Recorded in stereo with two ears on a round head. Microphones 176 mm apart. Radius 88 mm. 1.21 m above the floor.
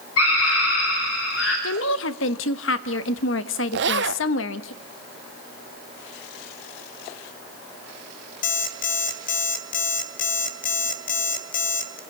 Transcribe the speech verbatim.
There may have been two happier and more excited girls somewhere in here.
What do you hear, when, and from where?
0.2 s a scream: 80° left, 4 m; by 1.5 s 65° left (ahead or behind), 5 m
1.6 s a woman speaking: 65° left (ahead or behind), 1.3 m
3.7 s a zipper: 65° right (ahead or behind), 0.6 m
8.4 s an alarm clock: 45° left (ahead or behind), 1.9 m